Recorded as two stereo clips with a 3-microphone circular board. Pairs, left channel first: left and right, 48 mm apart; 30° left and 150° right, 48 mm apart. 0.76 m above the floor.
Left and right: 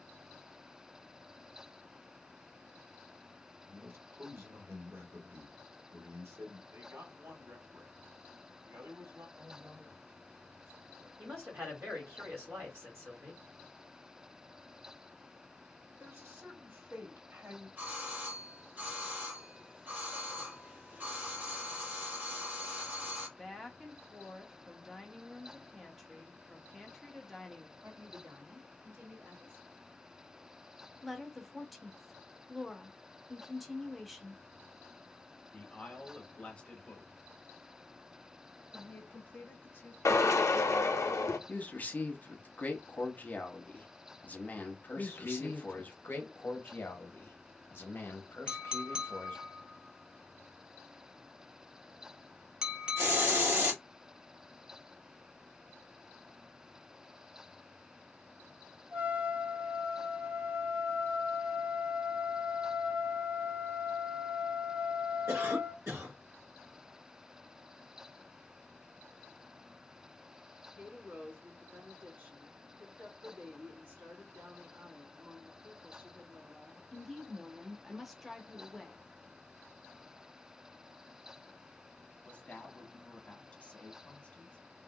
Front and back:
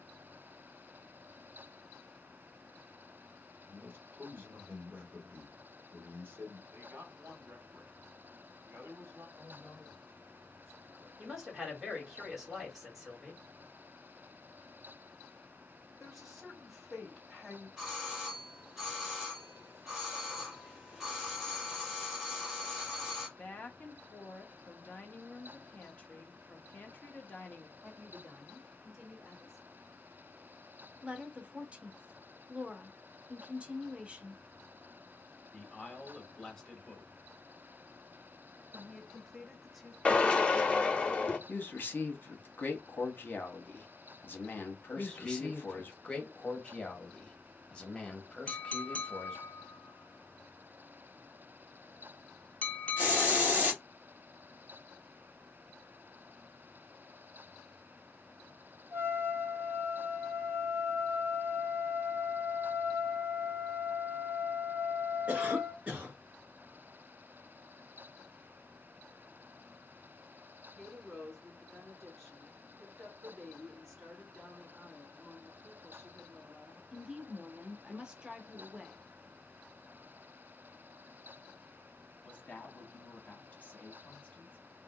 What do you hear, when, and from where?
3.7 s a man speaking: 100° right, 1.7 m
6.7 s a man speaking: 110° right, 1.7 m
9.4 s a man speaking: 60° right, 2.5 m
11.2 s a man speaking: 65° right, 2 m
16.0 s a woman speaking: 60° right, 2.5 m
17.8 s a doorbell: 70° right, 1.4 m
23.4 s a woman speaking: straight ahead, 0.7 m
27.8 s a woman speaking: 65° right, 2 m
31.0 s a woman speaking: 175° right, 0.7 m
35.5 s a man speaking: 80° left, 1.1 m
38.7 s a woman speaking: 125° left, 0.9 m
40.0 s a drill: 100° left, 0.5 m
41.5 s a man speaking: 50° left, 0.9 m
45.0 s a man speaking: 100° left, 0.9 m
48.5 s a clink: 20° right, 0.5 m
53.0 s a hiss: 95° right, 1.4 m
58.9 s a trumpet: 125° right, 0.9 m
65.3 s a cough: 90° right, 1.2 m
70.8 s a woman speaking: 50° right, 2 m
76.9 s a woman speaking: straight behind, 0.7 m
82.2 s a woman speaking: 45° left, 1.1 m